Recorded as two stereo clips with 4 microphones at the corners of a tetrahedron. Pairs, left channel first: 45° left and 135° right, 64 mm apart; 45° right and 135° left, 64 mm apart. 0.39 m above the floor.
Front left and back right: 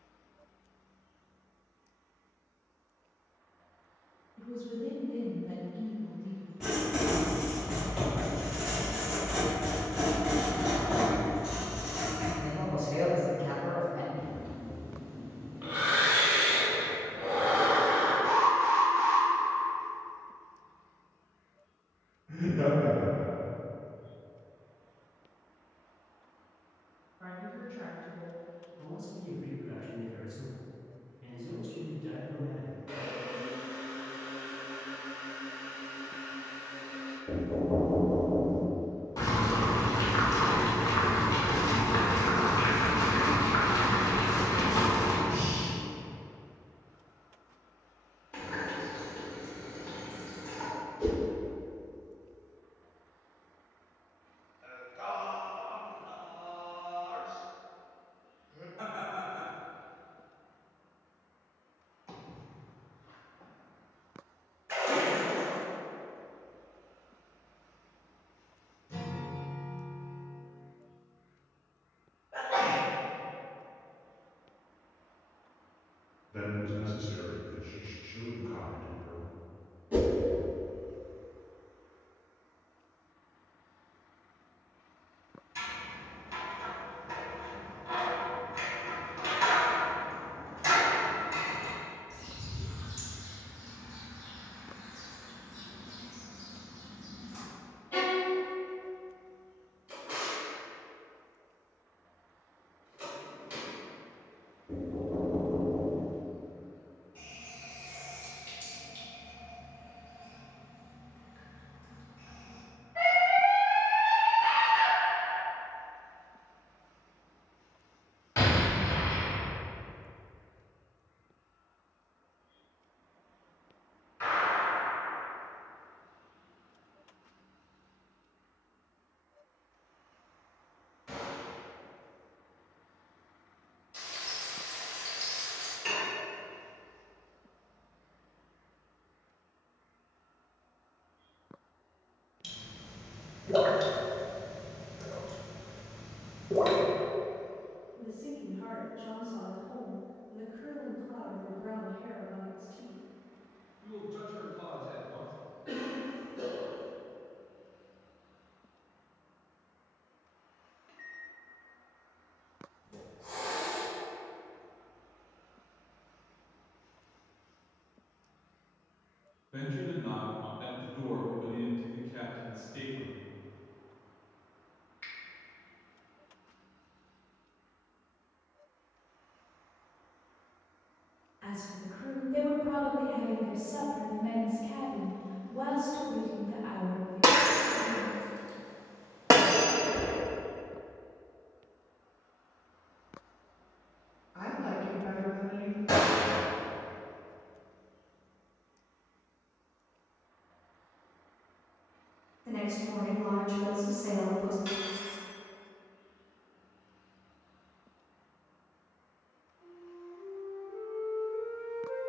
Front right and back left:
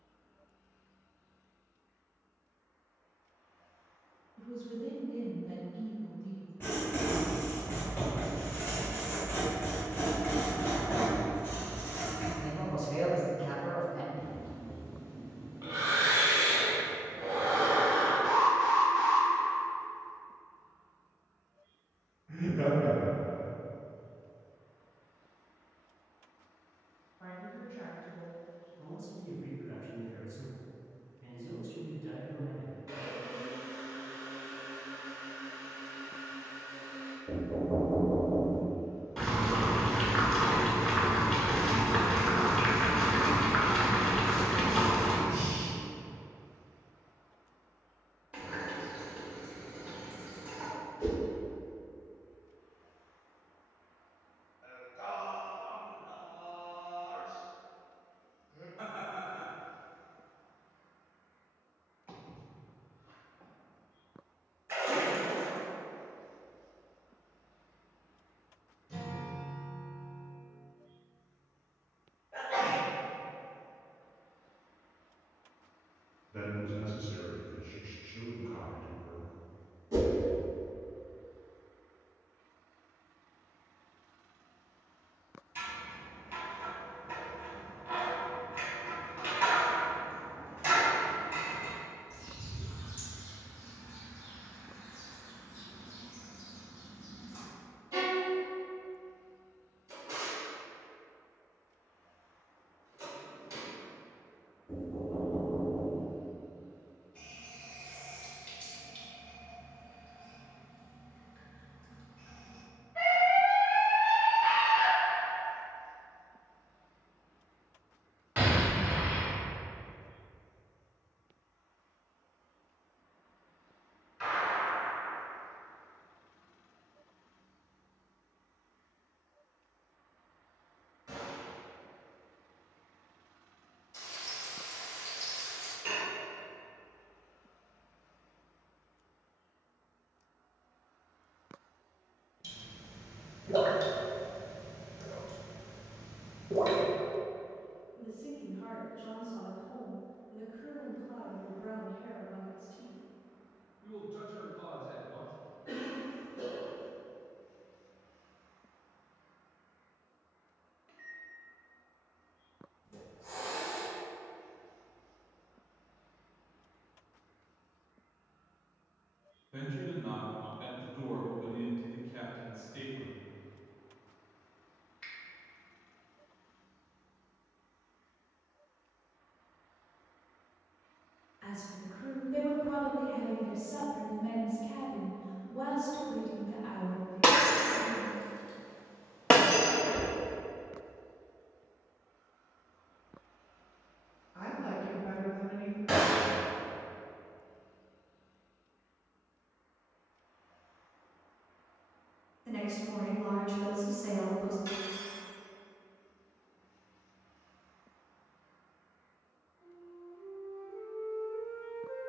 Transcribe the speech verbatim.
It was within then that key motif began to emerge. Lima was hailed as the capital of anime. Okay. And if you're trying to go, don't be afraid to actually try sumo. And zones can be damn romantic. The governors. That it was necessary that she sh- should have commented further. With a sinking heart, John saw her home, with a curling cloud of her brown hair among its teeth. You will judge her in Claude's End, huh? Benjamin knocked at the door leading into the captain's stateroom. As for the crew, they were probably having their supper in the men's cabin whilst awaiting the hour of execution. I like it better than anything else. The next morning, large boats to sail, post.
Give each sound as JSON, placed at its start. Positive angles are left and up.
{"t": 4.4, "sound": "a woman speaking", "azimuth_deg": 95, "distance_m": 1.5}
{"t": 6.6, "sound": "writing", "azimuth_deg": -55, "distance_m": 1.1}
{"t": 12.4, "sound": "a man speaking", "azimuth_deg": -110, "distance_m": 0.9}
{"t": 14.2, "sound": "breathing", "azimuth_deg": 165, "distance_m": 0.8}
{"t": 18.2, "sound": "an alarm", "azimuth_deg": -145, "distance_m": 1.0}
{"t": 22.3, "sound": "laughter", "azimuth_deg": 170, "distance_m": 1.3}
{"t": 27.2, "sound": "a woman speaking", "azimuth_deg": -85, "distance_m": 1.6}
{"t": 28.8, "sound": "a man speaking", "azimuth_deg": 140, "distance_m": 1.4}
{"t": 32.9, "sound": "a blender", "azimuth_deg": 150, "distance_m": 1.3}
{"t": 37.3, "sound": "knocking", "azimuth_deg": 90, "distance_m": 0.6}
{"t": 39.2, "sound": "boiling", "azimuth_deg": 45, "distance_m": 0.6}
{"t": 45.3, "sound": "breathing", "azimuth_deg": -165, "distance_m": 1.4}
{"t": 48.3, "sound": "a running tap", "azimuth_deg": 90, "distance_m": 0.8}
{"t": 51.0, "sound": "a whoosh", "azimuth_deg": -55, "distance_m": 1.2}
{"t": 54.6, "sound": "singing", "azimuth_deg": -60, "distance_m": 0.8}
{"t": 58.8, "sound": "laughter", "azimuth_deg": -115, "distance_m": 1.0}
{"t": 62.1, "sound": "footsteps", "azimuth_deg": -165, "distance_m": 1.1}
{"t": 64.7, "sound": "a splash", "azimuth_deg": 175, "distance_m": 0.6}
{"t": 68.9, "sound": "a guitar", "azimuth_deg": 45, "distance_m": 1.0}
{"t": 72.3, "sound": "a sneeze", "azimuth_deg": -120, "distance_m": 1.8}
{"t": 76.3, "sound": "a man speaking", "azimuth_deg": 130, "distance_m": 1.0}
{"t": 79.9, "sound": "a whoosh", "azimuth_deg": 160, "distance_m": 0.5}
{"t": 85.5, "sound": "scissors", "azimuth_deg": -170, "distance_m": 1.0}
{"t": 92.1, "sound": "a bird", "azimuth_deg": -50, "distance_m": 1.7}
{"t": 97.9, "sound": "a violin", "azimuth_deg": 105, "distance_m": 0.7}
{"t": 99.9, "sound": "a drawer", "azimuth_deg": 160, "distance_m": 1.0}
{"t": 104.7, "sound": "knocking", "azimuth_deg": -75, "distance_m": 1.1}
{"t": 107.2, "sound": "a running tap", "azimuth_deg": 10, "distance_m": 0.8}
{"t": 113.0, "sound": "a scream", "azimuth_deg": -100, "distance_m": 1.4}
{"t": 118.4, "sound": "an explosion", "azimuth_deg": 80, "distance_m": 0.8}
{"t": 124.2, "sound": "a gunshot", "azimuth_deg": 50, "distance_m": 1.1}
{"t": 131.1, "sound": "a gunshot", "azimuth_deg": 135, "distance_m": 1.0}
{"t": 133.9, "sound": "frying", "azimuth_deg": -75, "distance_m": 0.9}
{"t": 135.8, "sound": "dishes clattering", "azimuth_deg": 125, "distance_m": 0.6}
{"t": 142.4, "sound": "a pop", "azimuth_deg": 140, "distance_m": 0.6}
{"t": 147.9, "sound": "a woman speaking", "azimuth_deg": -90, "distance_m": 1.6}
{"t": 153.8, "sound": "a man speaking", "azimuth_deg": 160, "distance_m": 0.9}
{"t": 155.7, "sound": "a cough", "azimuth_deg": -45, "distance_m": 2.0}
{"t": 160.9, "sound": "a microwave", "azimuth_deg": 175, "distance_m": 0.6}
{"t": 162.8, "sound": "a hiss", "azimuth_deg": -25, "distance_m": 1.1}
{"t": 169.5, "sound": "a man speaking", "azimuth_deg": 100, "distance_m": 1.1}
{"t": 175.0, "sound": "a finger snap", "azimuth_deg": 15, "distance_m": 0.6}
{"t": 181.4, "sound": "a woman speaking", "azimuth_deg": -140, "distance_m": 1.8}
{"t": 187.2, "sound": "breaking glass", "azimuth_deg": -115, "distance_m": 0.9}
{"t": 189.9, "sound": "a whoosh", "azimuth_deg": -100, "distance_m": 0.9}
{"t": 194.3, "sound": "a woman speaking", "azimuth_deg": -65, "distance_m": 1.4}
{"t": 195.9, "sound": "a gunshot", "azimuth_deg": 55, "distance_m": 0.7}
{"t": 202.4, "sound": "a woman speaking", "azimuth_deg": 60, "distance_m": 1.5}
{"t": 204.7, "sound": "cutlery clinking", "azimuth_deg": -65, "distance_m": 0.9}
{"t": 209.6, "sound": "a flute", "azimuth_deg": -80, "distance_m": 0.5}